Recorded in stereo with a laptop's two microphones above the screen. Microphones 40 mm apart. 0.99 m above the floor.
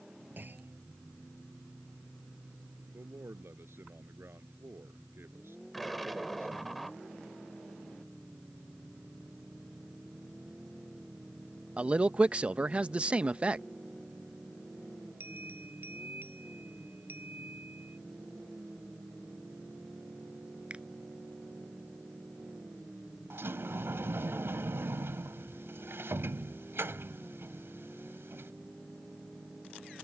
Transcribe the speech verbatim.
The Lord let us in on the ground floor and gave us... A little quicksilver has the same effect.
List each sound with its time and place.
0.4 s a clunk: 55° right (ahead or behind)
2.9 s a man speaking: 85° right
5.7 s an explosion: centre (ahead or behind)
11.8 s a man speaking: 30° right (ahead or behind)
15.2 s a bell: 60° right (ahead or behind)
20.7 s a finger snap: 30° right (ahead or behind)
23.3 s a sliding door: 80° right